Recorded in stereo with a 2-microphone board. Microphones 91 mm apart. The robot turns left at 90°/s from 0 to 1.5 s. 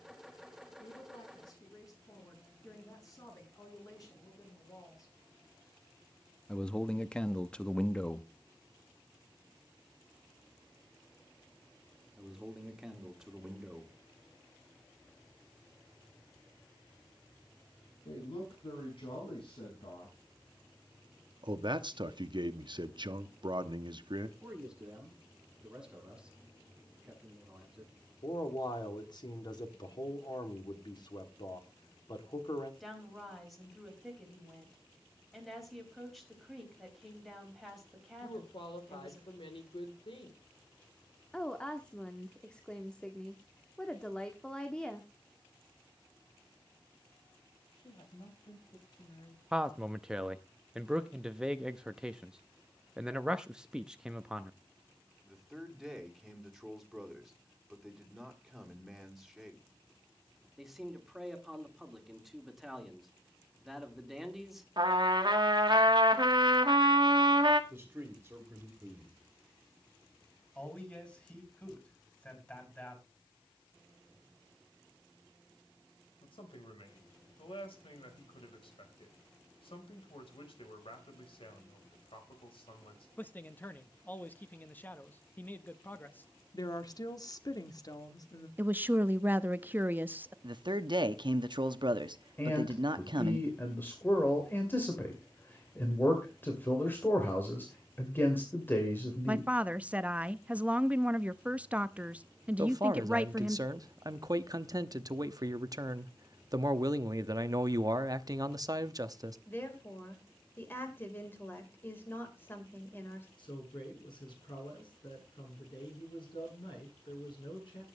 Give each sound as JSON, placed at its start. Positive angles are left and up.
{"t": 0.8, "sound": "a woman speaking", "azimuth_deg": 105, "distance_m": 7.5}
{"t": 6.5, "sound": "a man speaking", "side_deg": 10, "distance_m": 0.8}
{"t": 12.2, "sound": "a man speaking", "side_deg": -5, "distance_m": 2.0}
{"t": 18.1, "sound": "a man speaking", "side_deg": 70, "distance_m": 5.5}
{"t": 21.4, "sound": "a man speaking", "side_deg": -55, "distance_m": 1.0}
{"t": 24.4, "sound": "a man speaking", "side_deg": -10, "distance_m": 6.0}
{"t": 28.2, "sound": "a man speaking", "side_deg": 50, "distance_m": 2.5}
{"t": 32.8, "sound": "a woman speaking", "side_deg": 0, "distance_m": 5.0}
{"t": 38.2, "sound": "a woman speaking", "side_deg": 70, "distance_m": 3.0}
{"t": 41.3, "sound": "a woman speaking", "side_deg": 10, "distance_m": 1.2}
{"t": 47.8, "sound": "a woman speaking", "side_deg": 60, "distance_m": 4.0}
{"t": 49.5, "sound": "a man speaking", "side_deg": -10, "distance_m": 0.6}
{"t": 55.2, "sound": "a man speaking", "side_deg": -5, "distance_m": 2.5}
{"t": 60.6, "sound": "a man speaking", "side_deg": -5, "distance_m": 2.0}
{"t": 64.8, "sound": "a trumpet", "side_deg": -55, "distance_m": 1.5}
{"t": 67.7, "sound": "a man speaking", "side_deg": -20, "distance_m": 2.0}
{"t": 70.5, "sound": "a man speaking", "side_deg": 15, "distance_m": 6.0}
{"t": 76.2, "sound": "a man speaking", "side_deg": 75, "distance_m": 4.0}
{"t": 83.2, "sound": "a man speaking", "side_deg": 20, "distance_m": 0.9}
{"t": 86.5, "sound": "a woman speaking", "side_deg": 45, "distance_m": 1.2}
{"t": 88.6, "sound": "a woman speaking", "side_deg": -20, "distance_m": 0.6}
{"t": 90.4, "sound": "a man speaking", "side_deg": -55, "distance_m": 0.9}
{"t": 92.4, "sound": "a man speaking", "side_deg": 25, "distance_m": 2.5}
{"t": 99.3, "sound": "a woman speaking", "side_deg": -15, "distance_m": 0.6}
{"t": 102.6, "sound": "a man speaking", "side_deg": -40, "distance_m": 0.9}
{"t": 109.5, "sound": "a woman speaking", "side_deg": 25, "distance_m": 3.5}
{"t": 113.4, "sound": "a man speaking", "side_deg": 60, "distance_m": 8.5}